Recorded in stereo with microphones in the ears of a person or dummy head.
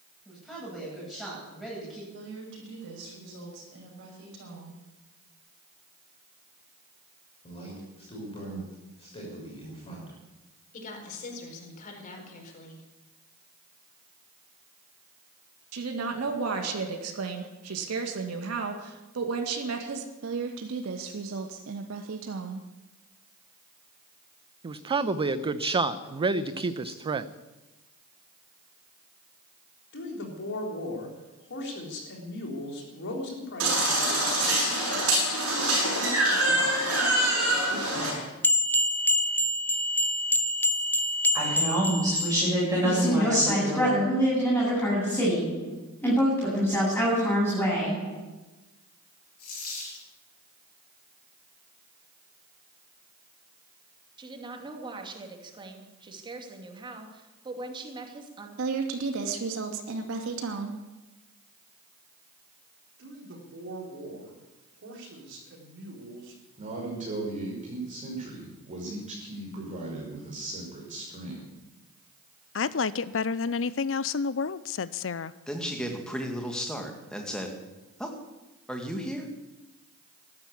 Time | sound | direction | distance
0.2 | a man speaking | centre (ahead or behind) | 9.5 m
2.1 | a woman speaking | 65° right (ahead or behind) | 6 m
7.4 | a man speaking | 30° left (ahead or behind) | 6.5 m
10.7 | a woman speaking | 45° left (ahead or behind) | 4.5 m
15.7 | a woman speaking | 85° right | 1.9 m
20.2 | a woman speaking | 70° right (ahead or behind) | 1.2 m
24.6 | a man speaking | 25° right (ahead or behind) | 0.7 m
29.9 | a man speaking | 65° left (ahead or behind) | 3.5 m
33.6 | a baby crying | 75° right (ahead or behind) | 6.5 m
38.4 | a bell | 10° left (ahead or behind) | 0.7 m
41.4 | a woman speaking | 15° right (ahead or behind) | 8.5 m
42.8 | a woman speaking | 10° left (ahead or behind) | 8.5 m
49.4 | a dropped coin | 50° left (ahead or behind) | 6.5 m
54.2 | a woman speaking | 25° right (ahead or behind) | 2.5 m
58.6 | a woman speaking | 75° right (ahead or behind) | 2.5 m
63.0 | a man speaking | 65° right (ahead or behind) | 4.5 m
66.6 | a man speaking | 35° right (ahead or behind) | 5.5 m
72.5 | a woman speaking | 65° left (ahead or behind) | 0.6 m
75.5 | a man speaking | 5° left (ahead or behind) | 2 m